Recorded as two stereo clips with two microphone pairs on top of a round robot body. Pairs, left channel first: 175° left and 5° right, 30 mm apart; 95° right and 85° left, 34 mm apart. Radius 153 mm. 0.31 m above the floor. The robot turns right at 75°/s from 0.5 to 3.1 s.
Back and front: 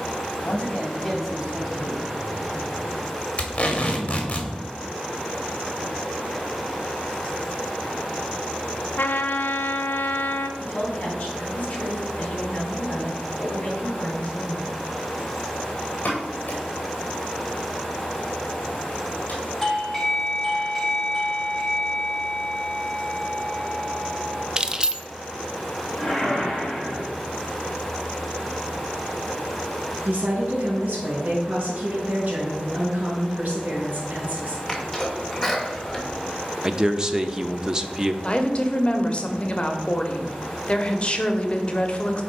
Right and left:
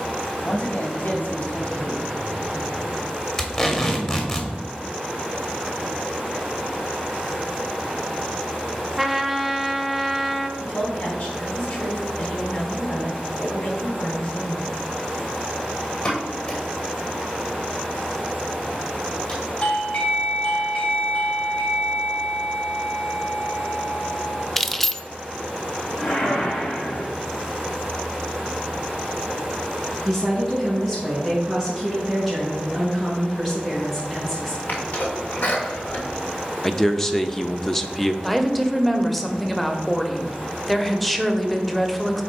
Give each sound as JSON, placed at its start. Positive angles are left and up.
{"t": 0.4, "sound": "a man speaking", "azimuth_deg": -150, "distance_m": 3.5}
{"t": 3.4, "sound": "tape being pulled", "azimuth_deg": -160, "distance_m": 1.9}
{"t": 9.0, "sound": "a trumpet", "azimuth_deg": 175, "distance_m": 0.7}
{"t": 10.6, "sound": "a woman speaking", "azimuth_deg": -135, "distance_m": 3.0}
{"t": 16.0, "sound": "a pop", "azimuth_deg": -145, "distance_m": 2.5}
{"t": 19.6, "sound": "a doorbell", "azimuth_deg": -110, "distance_m": 1.8}
{"t": 24.6, "sound": "keys jangling", "azimuth_deg": -5, "distance_m": 0.7}
{"t": 26.0, "sound": "a whoosh", "azimuth_deg": -125, "distance_m": 3.5}
{"t": 30.1, "sound": "a woman speaking", "azimuth_deg": 5, "distance_m": 3.0}
{"t": 34.7, "sound": "a sneeze", "azimuth_deg": -105, "distance_m": 2.0}
{"t": 36.6, "sound": "a man speaking", "azimuth_deg": -15, "distance_m": 0.8}
{"t": 38.2, "sound": "a woman speaking", "azimuth_deg": 175, "distance_m": 1.3}